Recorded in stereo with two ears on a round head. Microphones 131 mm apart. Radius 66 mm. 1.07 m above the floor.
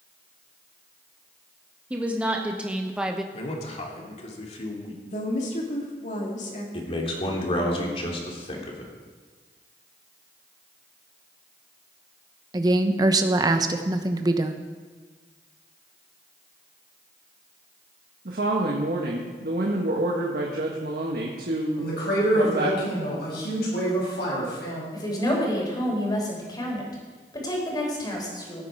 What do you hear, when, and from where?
1.9 s a woman speaking: 10° right (ahead or behind), 1.9 m; by 3.2 s 5° right (ahead or behind), 0.9 m
3.3 s a man speaking: 45° left (ahead or behind), 2.5 m
5.0 s a woman speaking: 50° left (ahead or behind), 3 m
6.7 s a man speaking: 40° left (ahead or behind), 3 m
12.5 s a woman speaking: 25° right (ahead or behind), 1.0 m
18.2 s a woman speaking: 70° right (ahead or behind), 1.6 m
21.8 s a woman speaking: 75° left (ahead or behind), 7 m
24.9 s a woman speaking: 30° left (ahead or behind), 4.5 m